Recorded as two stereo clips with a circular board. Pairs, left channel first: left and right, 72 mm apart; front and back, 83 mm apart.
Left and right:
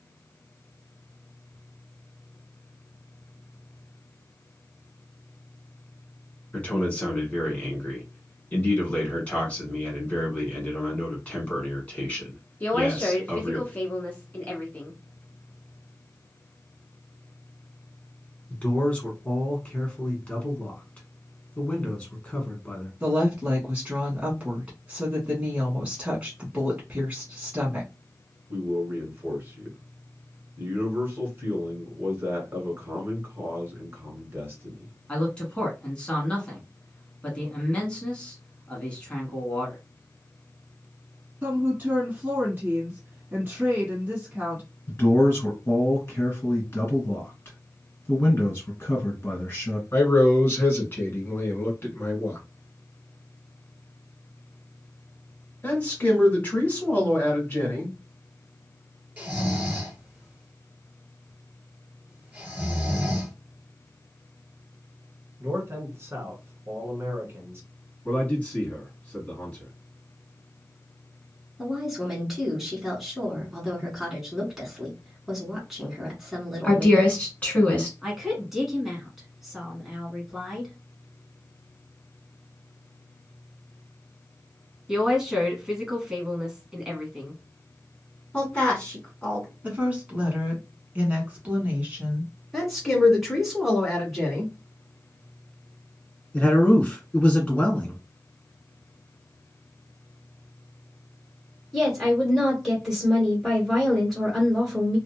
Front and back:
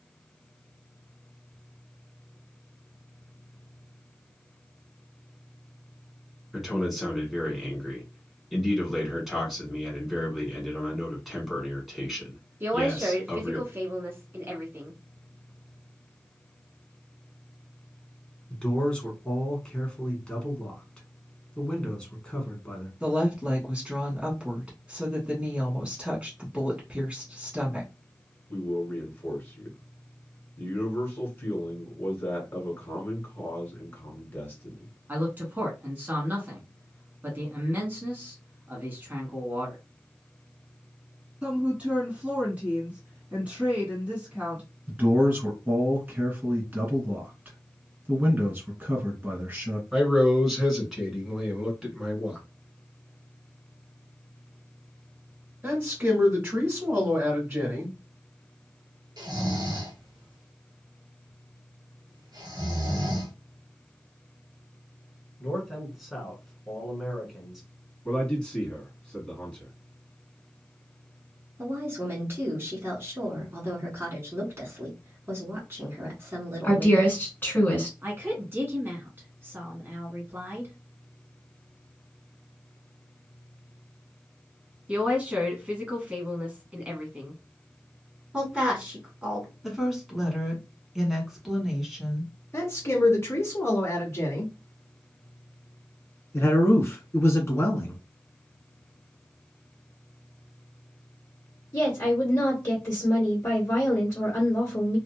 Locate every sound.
6.5 s a man speaking: 100° left, 1.2 m
12.6 s a woman speaking: 140° left, 1.2 m
18.5 s a man speaking: 60° left, 1.1 m
23.0 s a woman speaking: 125° right, 1.1 m
28.5 s a man speaking: 55° right, 1.6 m
35.1 s a man speaking: 145° left, 1.2 m
41.4 s a woman speaking: 125° right, 1.7 m
44.9 s a man speaking: 120° left, 2.0 m
49.9 s a man speaking: 95° left, 1.3 m
55.6 s a man speaking: 135° left, 1.9 m
59.2 s snoring: 160° right, 1.5 m
65.4 s a man speaking: 90° right, 1.2 m
68.0 s a man speaking: 65° left, 1.8 m
71.6 s a woman speaking: 175° right, 1.6 m
76.6 s a woman speaking: 40° left, 1.5 m
78.0 s a woman speaking: 175° right, 1.2 m
84.9 s a woman speaking: 155° right, 1.0 m
88.3 s a woman speaking: 130° left, 1.6 m
89.6 s a woman speaking: 105° right, 1.2 m
92.5 s a man speaking: 5° right, 1.4 m
96.3 s a man speaking: 30° left, 1.8 m
101.7 s a woman speaking: straight ahead, 1.5 m